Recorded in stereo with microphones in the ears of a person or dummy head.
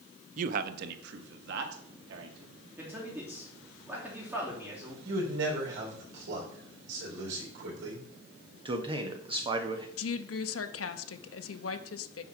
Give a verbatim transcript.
You haven't any proof of that, Harrington. Then tell me this. Why have you followed me as a... You would never have the pluck, said Lucy quickly, to obtain it. The spider would... Jude grew sarcastic as he wiped his face.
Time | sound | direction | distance
0.4 | a man speaking | 45° right (ahead or behind) | 0.6 m
2.8 | a man speaking | 15° right (ahead or behind) | 3 m
5.0 | a man speaking | 75° right (ahead or behind) | 3.5 m
8.7 | a man speaking | 35° right (ahead or behind) | 1.1 m
10.0 | a woman speaking | 75° left (ahead or behind) | 0.8 m